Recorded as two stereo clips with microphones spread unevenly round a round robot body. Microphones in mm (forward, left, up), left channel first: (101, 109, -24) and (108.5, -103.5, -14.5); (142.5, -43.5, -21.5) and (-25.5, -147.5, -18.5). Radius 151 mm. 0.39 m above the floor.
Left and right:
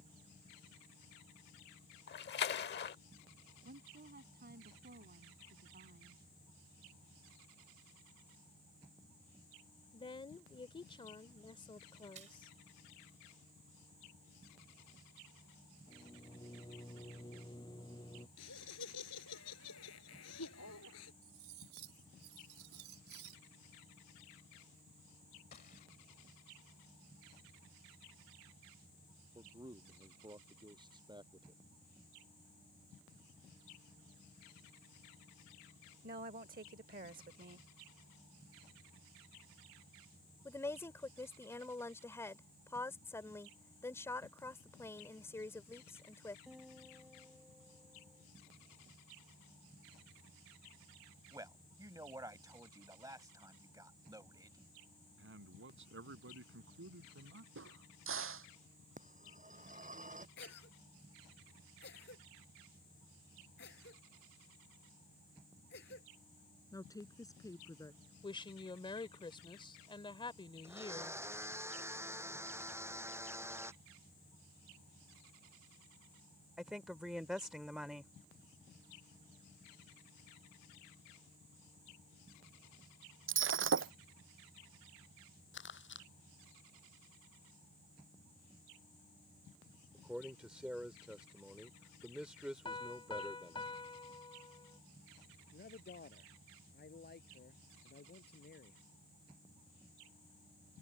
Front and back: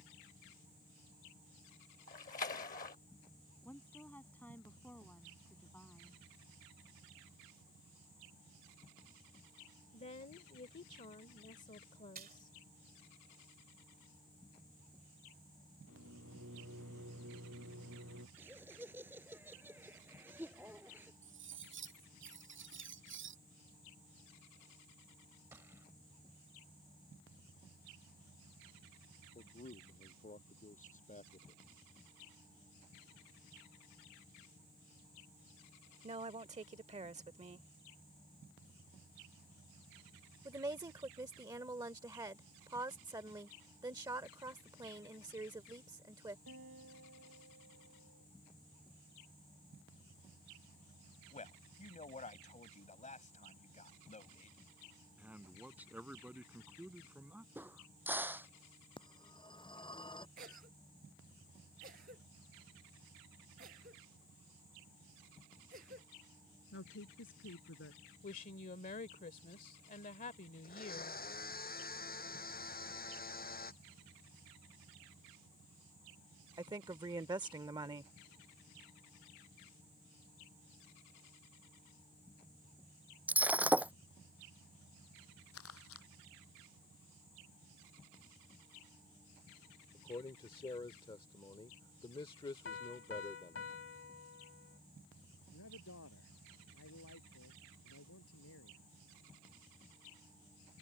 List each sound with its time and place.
2.1 s a splash: 80° left
3.6 s a woman speaking: 50° right
9.9 s a woman speaking: 50° left
12.2 s a splash: 120° right
15.9 s a microwave: 170° left
18.4 s laughter: 130° left
21.2 s cutlery clinking: 130° right
25.5 s a gunshot: 135° left
29.4 s a man speaking: 20° right
36.0 s a woman speaking: 115° right
40.5 s a woman speaking: 155° left
46.5 s a guitar: 175° right
51.3 s a man speaking: 15° right
55.2 s a man speaking: 65° right
57.5 s a crack: 70° right
59.0 s a phone ringing: 35° right
60.4 s a cough: 150° left
66.7 s a woman speaking: 20° left
68.2 s a woman speaking: 40° left
70.6 s a blender: 10° right
76.6 s a woman speaking: 175° right
83.3 s breaking glass: 65° right
85.5 s crumpling: 65° left
89.9 s a man speaking: 5° right
92.7 s a piano: 25° left
95.5 s a man speaking: 55° left